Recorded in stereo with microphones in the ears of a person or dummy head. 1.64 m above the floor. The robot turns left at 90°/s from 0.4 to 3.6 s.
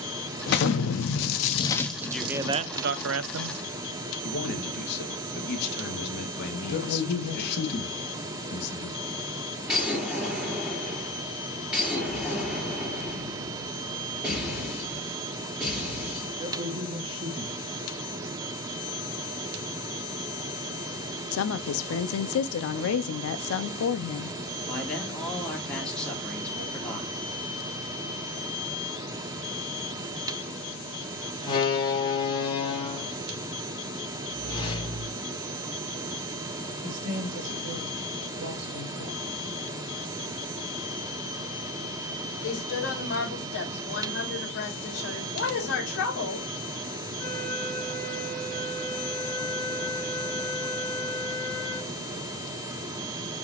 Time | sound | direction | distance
0.5 | an explosion | 135° left | 1.1 m
2.0 | a man speaking | 20° left | 0.5 m
4.2 | a man speaking | 65° left (ahead or behind) | 2 m
6.7 | a man speaking | 65° left (ahead or behind) | 2 m
9.7 | an explosion | centre (ahead or behind) | 4 m
16.4 | a man speaking | 35° right (ahead or behind) | 1.1 m
21.3 | a woman speaking | 80° left | 0.7 m
24.7 | a man speaking | 10° left (ahead or behind) | 3.5 m
31.4 | a door slam | 30° left (ahead or behind) | 2.0 m
36.8 | a woman speaking | 65° right (ahead or behind) | 3 m
42.4 | a woman speaking | 75° left (ahead or behind) | 3 m
47.2 | a flute | 60° right (ahead or behind) | 3.5 m